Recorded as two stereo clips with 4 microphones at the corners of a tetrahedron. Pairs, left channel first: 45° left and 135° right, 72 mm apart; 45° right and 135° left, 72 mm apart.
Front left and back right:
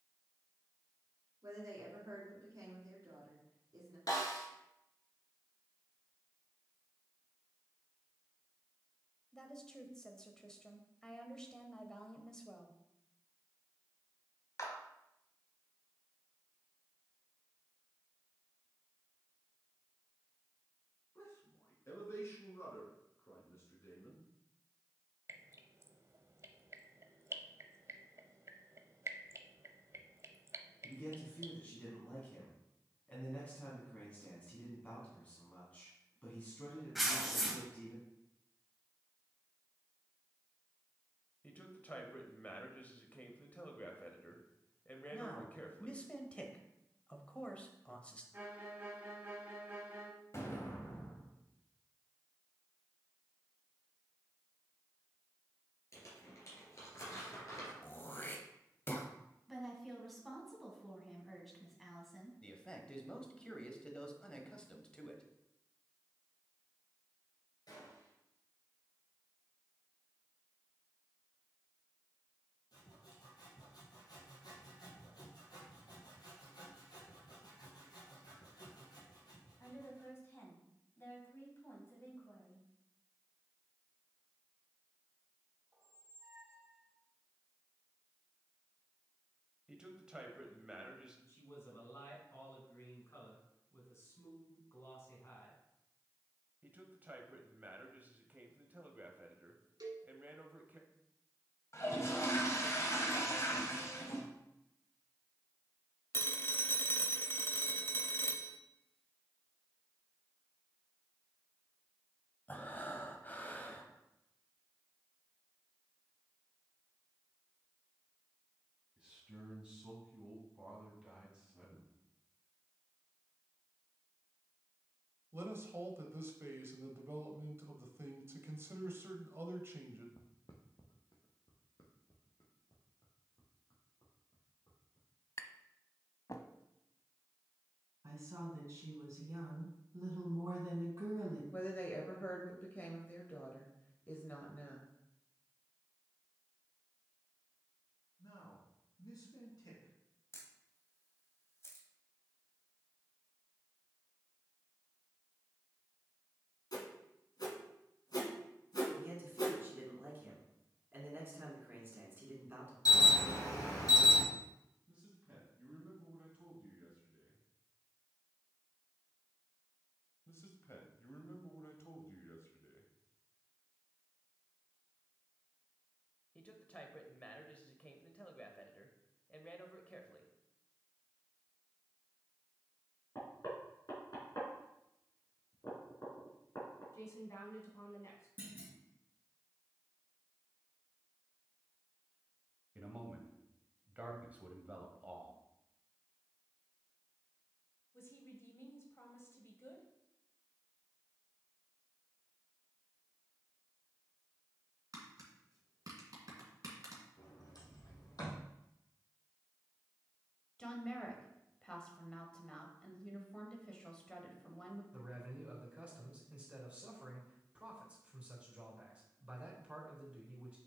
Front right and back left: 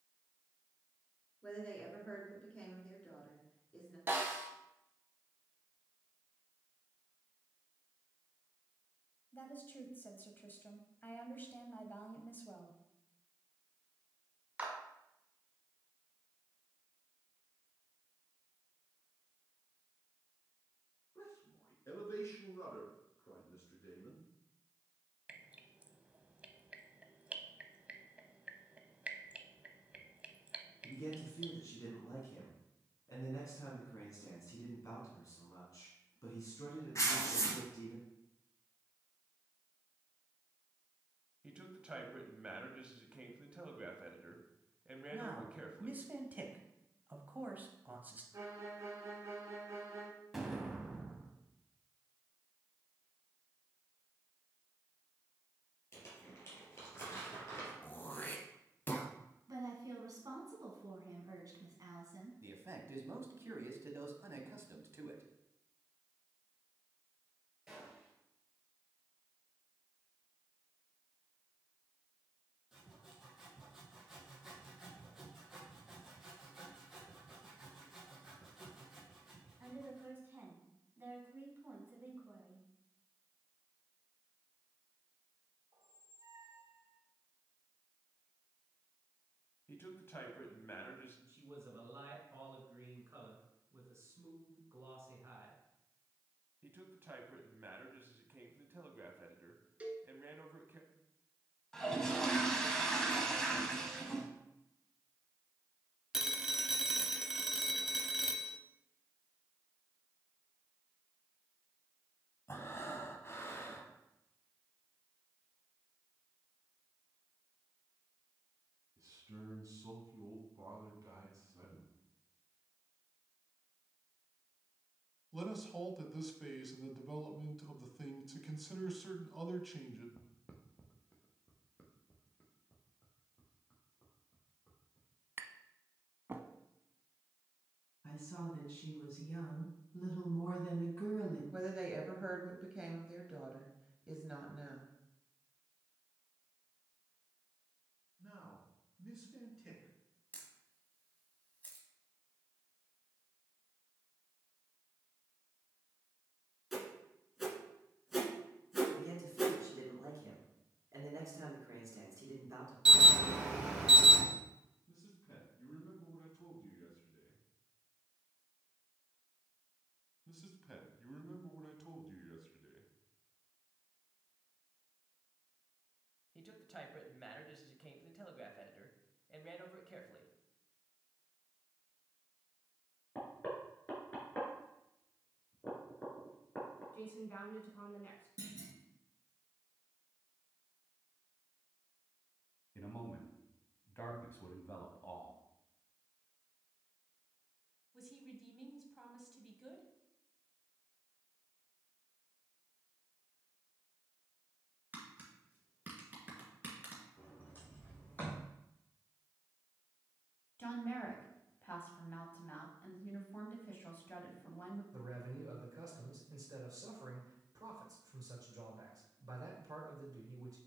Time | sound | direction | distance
1.4 | a woman speaking | 115° right | 3.5 m
4.1 | a snare drum | 75° left | 1.9 m
9.3 | a woman speaking | 25° right | 1.0 m
14.6 | a clap | 70° left | 1.6 m
21.1 | a man speaking | straight ahead | 3 m
25.3 | dripping | 165° right | 0.6 m
30.8 | a man speaking | 20° right | 2.5 m
37.0 | tearing paper | 45° right | 1.7 m
41.4 | a man speaking | 80° left | 1.1 m
45.1 | a man speaking | 100° left | 1.1 m
48.3 | a violin | 170° left | 2.5 m
50.3 | an explosion | 50° left | 1.6 m
55.9 | crumpling | 5° left | 3 m
57.8 | throat clearing | straight ahead | 1.0 m
59.5 | a woman speaking | 135° left | 2 m
62.4 | a man speaking | 115° left | 1.1 m
67.7 | a gunshot | 50° left | 4.5 m
72.7 | sawing | 50° left | 2.5 m
79.6 | a woman speaking | 85° left | 2.5 m
85.7 | a squeak | 165° left | 2.5 m
89.7 | a man speaking | 65° right | 1.3 m
91.3 | a man speaking | 90° left | 3 m
96.6 | a man speaking | 175° left | 1.2 m
99.8 | a cowbell | 155° right | 1.2 m
101.7 | a toilet flushing | 30° left | 1.4 m
106.1 | a phone ringing | 55° left | 0.5 m
112.5 | breathing | 10° right | 1.0 m
119.0 | a man speaking | 155° left | 1.9 m
125.3 | a man speaking | 135° right | 1.1 m
130.2 | footsteps | 30° left | 1.3 m
135.4 | tapping | 80° left | 0.6 m
138.0 | a woman speaking | 100° right | 3.5 m
141.5 | a woman speaking | 70° left | 1.0 m
148.2 | a man speaking | 50° left | 3.5 m
150.3 | a camera shutter | 15° left | 1.5 m
156.7 | a whoosh | 45° left | 2 m
158.9 | a man speaking | 170° left | 3 m
162.8 | an alarm | 55° left | 4 m
164.9 | a man speaking | 65° right | 2.5 m
170.3 | a man speaking | 50° left | 1.3 m
176.3 | a man speaking | 30° left | 0.9 m
183.2 | knocking | 15° left | 3 m
186.9 | a woman speaking | 10° left | 2 m
188.4 | a clunk | 165° left | 2.5 m
192.8 | a man speaking | 80° right | 1.4 m
197.9 | a woman speaking | 50° left | 1.5 m
204.9 | tapping | 165° right | 2 m
207.2 | a sliding door | 15° left | 2.5 m
210.6 | a woman speaking | 25° right | 1.5 m
214.9 | a man speaking | 160° left | 3.5 m